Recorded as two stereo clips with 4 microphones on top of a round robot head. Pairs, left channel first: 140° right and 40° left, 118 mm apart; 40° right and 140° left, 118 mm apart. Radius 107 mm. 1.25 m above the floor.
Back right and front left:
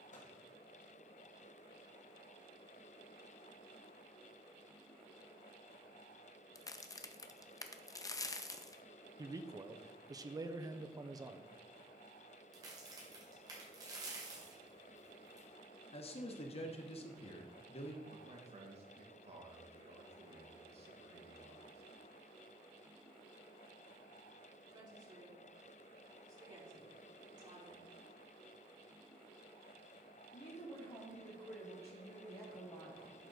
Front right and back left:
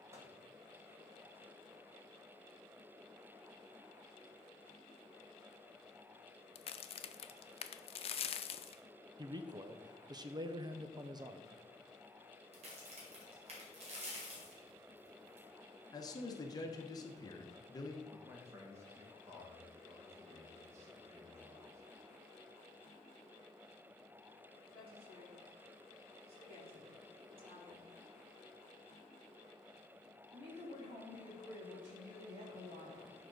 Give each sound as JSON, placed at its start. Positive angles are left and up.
{"t": 0.1, "sound": "a microwave", "azimuth_deg": -155, "distance_m": 1.8}
{"t": 6.5, "sound": "a crack", "azimuth_deg": -75, "distance_m": 0.6}
{"t": 9.2, "sound": "a man speaking", "azimuth_deg": 95, "distance_m": 0.8}
{"t": 12.5, "sound": "a crack", "azimuth_deg": 100, "distance_m": 2.0}
{"t": 15.9, "sound": "a man speaking", "azimuth_deg": -100, "distance_m": 1.1}
{"t": 18.1, "sound": "a man speaking", "azimuth_deg": 70, "distance_m": 2.0}
{"t": 24.7, "sound": "a woman speaking", "azimuth_deg": 95, "distance_m": 4.0}
{"t": 30.3, "sound": "a woman speaking", "azimuth_deg": -175, "distance_m": 2.5}